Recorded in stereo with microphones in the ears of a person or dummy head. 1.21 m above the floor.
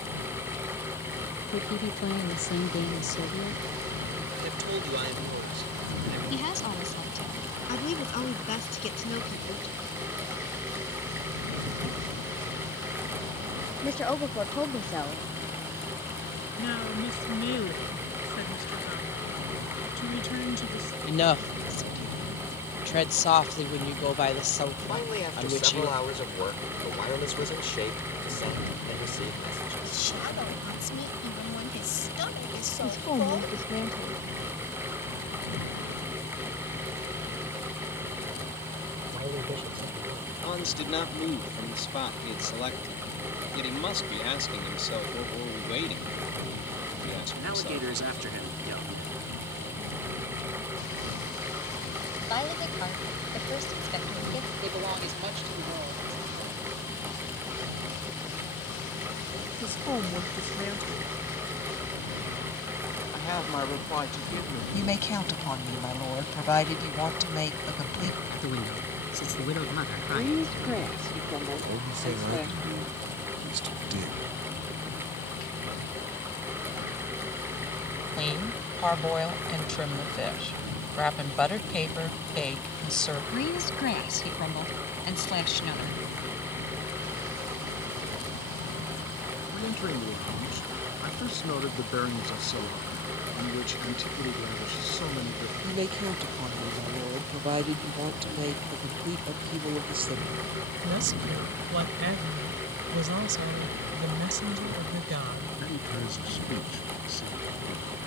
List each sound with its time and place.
1.5 s a woman speaking: 45° left (ahead or behind)
4.3 s a man speaking: 65° right (ahead or behind)
6.3 s a woman speaking: 40° left (ahead or behind)
7.7 s a woman speaking: 40° left (ahead or behind)
13.8 s a woman speaking: 5° left (ahead or behind)
16.6 s a woman speaking: 55° left (ahead or behind)
21.0 s a woman speaking: 40° left (ahead or behind)
24.9 s a man speaking: 25° left (ahead or behind)
29.8 s a woman speaking: 70° left (ahead or behind)
32.8 s a woman speaking: 30° left (ahead or behind)
39.1 s a man speaking: 25° right (ahead or behind)
40.4 s a man speaking: 35° left (ahead or behind)
47.4 s a man speaking: 85° right
52.2 s a woman speaking: 25° left (ahead or behind)
54.6 s a woman speaking: 40° right (ahead or behind)
59.6 s a woman speaking: 5° left (ahead or behind)
63.1 s a woman speaking: 15° left (ahead or behind)
64.7 s a woman speaking: 20° left (ahead or behind)
68.3 s a man speaking: 55° left (ahead or behind)
70.1 s a woman speaking: 5° left (ahead or behind)
71.5 s a man speaking: 60° right (ahead or behind)
78.2 s a woman speaking: 5° left (ahead or behind)
83.3 s a woman speaking: 60° left (ahead or behind)
89.5 s a man speaking: 65° left (ahead or behind)
95.6 s a woman speaking: 30° right (ahead or behind)
100.8 s a woman speaking: 75° right (ahead or behind)
105.6 s a man speaking: 80° left